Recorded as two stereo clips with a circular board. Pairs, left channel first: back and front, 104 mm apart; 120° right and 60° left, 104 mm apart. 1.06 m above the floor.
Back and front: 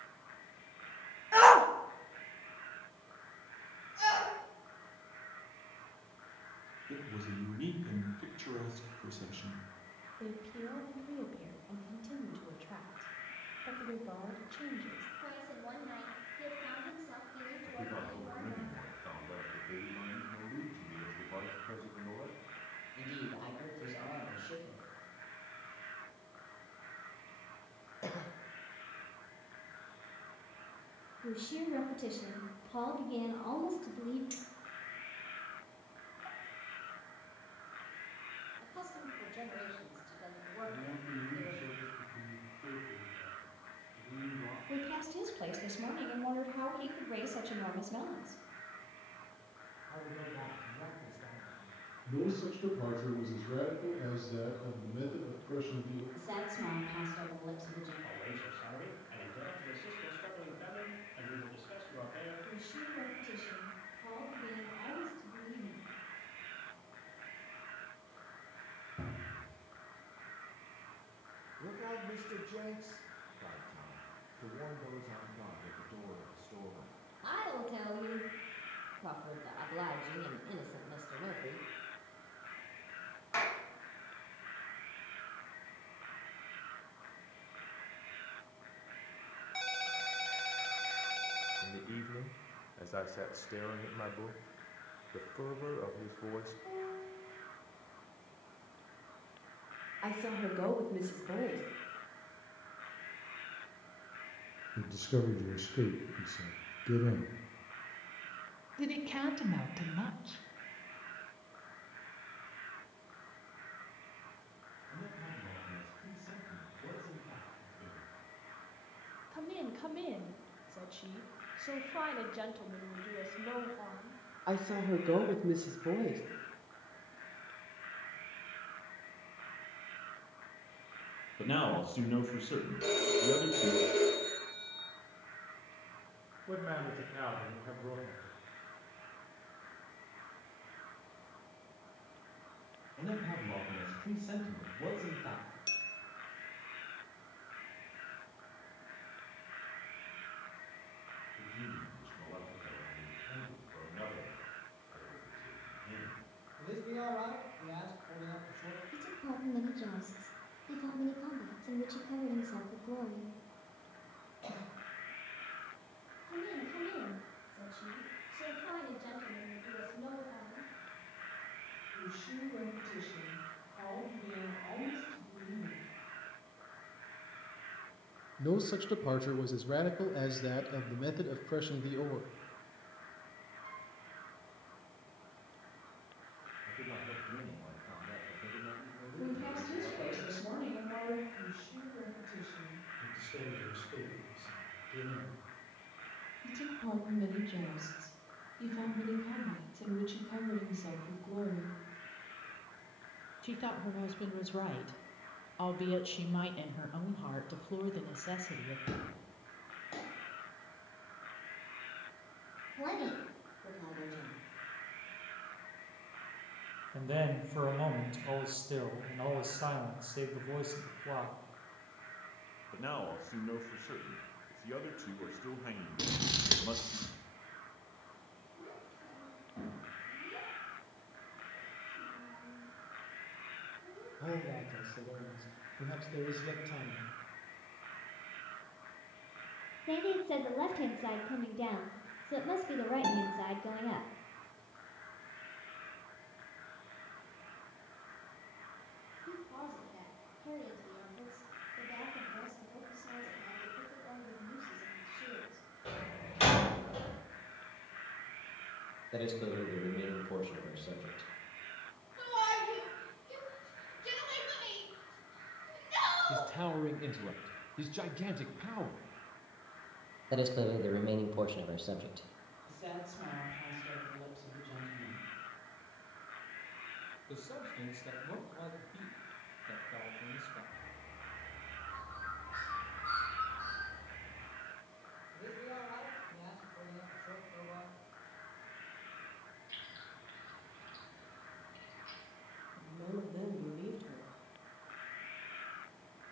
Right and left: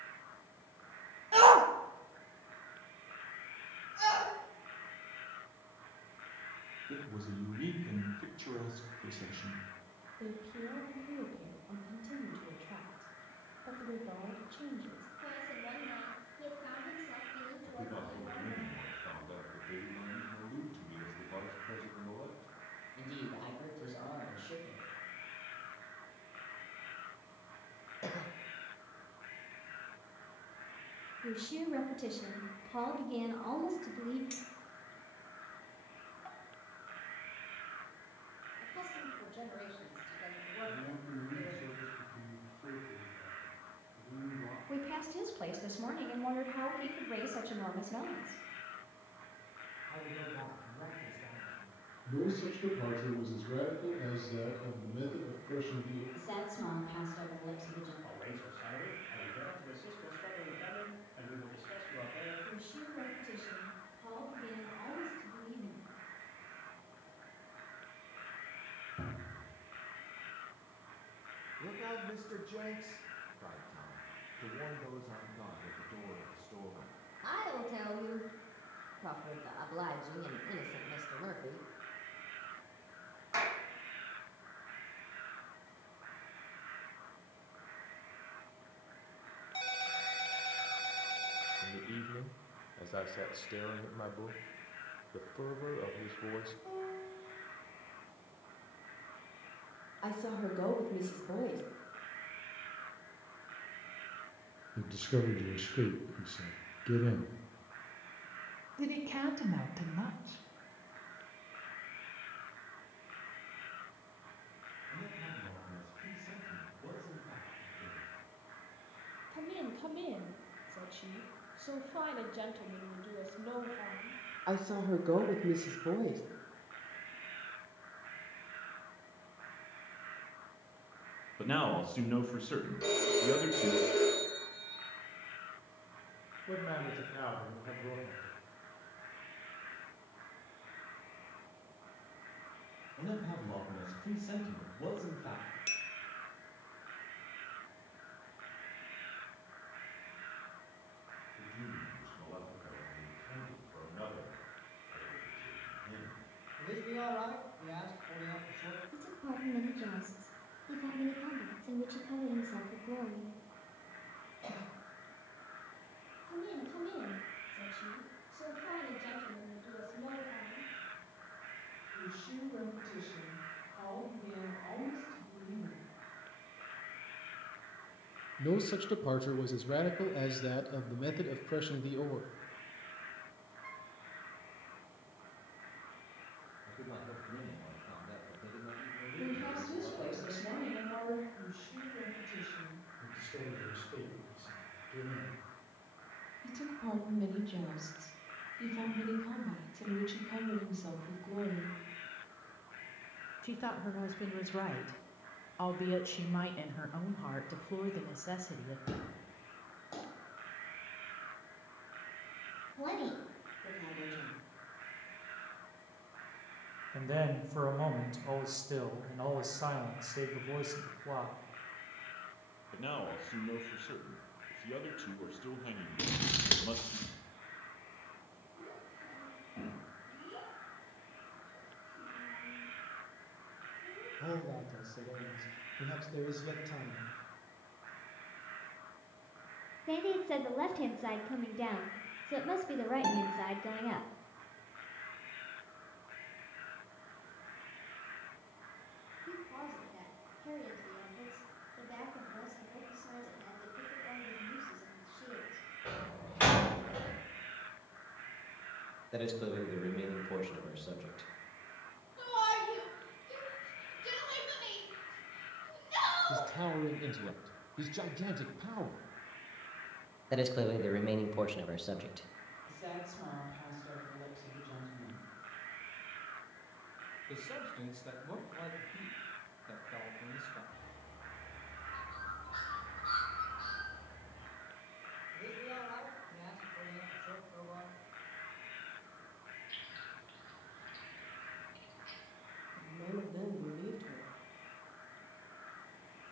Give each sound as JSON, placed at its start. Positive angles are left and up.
{"t": 1.3, "sound": "a shout", "azimuth_deg": 65, "distance_m": 0.7}
{"t": 6.9, "sound": "a man speaking", "azimuth_deg": 20, "distance_m": 1.4}
{"t": 10.2, "sound": "a woman speaking", "azimuth_deg": 95, "distance_m": 1.4}
{"t": 15.2, "sound": "a woman speaking", "azimuth_deg": -80, "distance_m": 2.0}
{"t": 17.6, "sound": "a man speaking", "azimuth_deg": -110, "distance_m": 1.7}
{"t": 23.0, "sound": "a man speaking", "azimuth_deg": -145, "distance_m": 2.5}
{"t": 28.0, "sound": "a cough", "azimuth_deg": -150, "distance_m": 0.8}
{"t": 31.2, "sound": "a woman speaking", "azimuth_deg": 145, "distance_m": 1.7}
{"t": 34.3, "sound": "a clink", "azimuth_deg": -40, "distance_m": 1.6}
{"t": 38.6, "sound": "a woman speaking", "azimuth_deg": -90, "distance_m": 2.5}
{"t": 40.6, "sound": "a man speaking", "azimuth_deg": -120, "distance_m": 2.5}
{"t": 44.7, "sound": "a woman speaking", "azimuth_deg": -10, "distance_m": 1.1}
{"t": 49.9, "sound": "a man speaking", "azimuth_deg": -155, "distance_m": 3.5}
{"t": 52.0, "sound": "a man speaking", "azimuth_deg": -155, "distance_m": 1.8}
{"t": 56.1, "sound": "a woman speaking", "azimuth_deg": -60, "distance_m": 3.0}
{"t": 58.0, "sound": "a man speaking", "azimuth_deg": -175, "distance_m": 3.0}
{"t": 62.4, "sound": "a woman speaking", "azimuth_deg": 140, "distance_m": 4.0}
{"t": 69.0, "sound": "a cupboard door", "azimuth_deg": -55, "distance_m": 1.4}
{"t": 71.6, "sound": "a man speaking", "azimuth_deg": -10, "distance_m": 0.8}
{"t": 77.2, "sound": "a woman speaking", "azimuth_deg": 15, "distance_m": 0.8}
{"t": 83.3, "sound": "a clap", "azimuth_deg": 115, "distance_m": 1.0}
{"t": 89.5, "sound": "a ringtone", "azimuth_deg": -95, "distance_m": 1.0}
{"t": 91.6, "sound": "a man speaking", "azimuth_deg": -120, "distance_m": 0.5}
{"t": 96.6, "sound": "a piano", "azimuth_deg": -175, "distance_m": 3.5}
{"t": 100.0, "sound": "a woman speaking", "azimuth_deg": -75, "distance_m": 1.3}
{"t": 104.8, "sound": "a man speaking", "azimuth_deg": 170, "distance_m": 0.6}
{"t": 108.8, "sound": "a woman speaking", "azimuth_deg": 70, "distance_m": 0.7}
{"t": 114.9, "sound": "a man speaking", "azimuth_deg": 175, "distance_m": 4.5}
{"t": 119.3, "sound": "a woman speaking", "azimuth_deg": 80, "distance_m": 1.0}
{"t": 124.5, "sound": "a woman speaking", "azimuth_deg": 30, "distance_m": 0.8}
{"t": 131.4, "sound": "a man speaking", "azimuth_deg": 160, "distance_m": 0.7}
{"t": 132.8, "sound": "a phone ringing", "azimuth_deg": -170, "distance_m": 2.5}
{"t": 136.5, "sound": "a man speaking", "azimuth_deg": -65, "distance_m": 0.9}
{"t": 143.0, "sound": "a man speaking", "azimuth_deg": -100, "distance_m": 1.4}
{"t": 145.7, "sound": "a bell", "azimuth_deg": -135, "distance_m": 0.6}
{"t": 151.4, "sound": "a man speaking", "azimuth_deg": -170, "distance_m": 4.5}
{"t": 156.6, "sound": "a man speaking", "azimuth_deg": -20, "distance_m": 1.9}
{"t": 158.9, "sound": "a woman speaking", "azimuth_deg": 130, "distance_m": 1.3}
{"t": 164.4, "sound": "a cough", "azimuth_deg": 165, "distance_m": 4.5}
{"t": 166.3, "sound": "a woman speaking", "azimuth_deg": -145, "distance_m": 1.5}
{"t": 171.9, "sound": "a woman speaking", "azimuth_deg": -165, "distance_m": 3.0}
{"t": 178.4, "sound": "a man speaking", "azimuth_deg": -145, "distance_m": 0.5}
{"t": 183.6, "sound": "a piano", "azimuth_deg": -30, "distance_m": 2.0}
{"t": 186.7, "sound": "a man speaking", "azimuth_deg": -115, "distance_m": 1.2}
{"t": 189.2, "sound": "a woman speaking", "azimuth_deg": -155, "distance_m": 2.5}
{"t": 191.3, "sound": "a woman speaking", "azimuth_deg": 155, "distance_m": 3.5}
{"t": 193.0, "sound": "a man speaking", "azimuth_deg": 170, "distance_m": 3.0}
{"t": 196.4, "sound": "a woman speaking", "azimuth_deg": 155, "distance_m": 1.8}
{"t": 203.4, "sound": "a woman speaking", "azimuth_deg": 175, "distance_m": 0.7}
{"t": 208.9, "sound": "an explosion", "azimuth_deg": -175, "distance_m": 3.0}
{"t": 212.8, "sound": "a woman speaking", "azimuth_deg": -130, "distance_m": 1.9}
{"t": 216.9, "sound": "a man speaking", "azimuth_deg": 15, "distance_m": 1.0}
{"t": 222.7, "sound": "a man speaking", "azimuth_deg": -115, "distance_m": 0.7}
{"t": 226.0, "sound": "scissors", "azimuth_deg": -45, "distance_m": 0.7}
{"t": 228.6, "sound": "a child speaking", "azimuth_deg": -155, "distance_m": 3.0}
{"t": 234.2, "sound": "a man speaking", "azimuth_deg": -160, "distance_m": 1.1}
{"t": 239.9, "sound": "a woman speaking", "azimuth_deg": 160, "distance_m": 0.5}
{"t": 243.0, "sound": "a guitar", "azimuth_deg": 10, "distance_m": 1.5}
{"t": 249.3, "sound": "a woman speaking", "azimuth_deg": 140, "distance_m": 2.0}
{"t": 255.8, "sound": "a door slam", "azimuth_deg": 165, "distance_m": 2.5}
{"t": 259.1, "sound": "a man speaking", "azimuth_deg": 155, "distance_m": 1.3}
{"t": 262.2, "sound": "a shout", "azimuth_deg": -160, "distance_m": 3.0}
{"t": 266.3, "sound": "a man speaking", "azimuth_deg": 75, "distance_m": 0.6}
{"t": 270.3, "sound": "a man speaking", "azimuth_deg": -25, "distance_m": 0.6}
{"t": 272.7, "sound": "a woman speaking", "azimuth_deg": 0, "distance_m": 2.5}
{"t": 277.3, "sound": "a man speaking", "azimuth_deg": 160, "distance_m": 1.1}
{"t": 280.7, "sound": "a bird", "azimuth_deg": -110, "distance_m": 1.4}
{"t": 285.3, "sound": "a man speaking", "azimuth_deg": 150, "distance_m": 4.0}
{"t": 289.7, "sound": "keys jangling", "azimuth_deg": -60, "distance_m": 1.4}
{"t": 292.8, "sound": "a woman speaking", "azimuth_deg": 20, "distance_m": 1.2}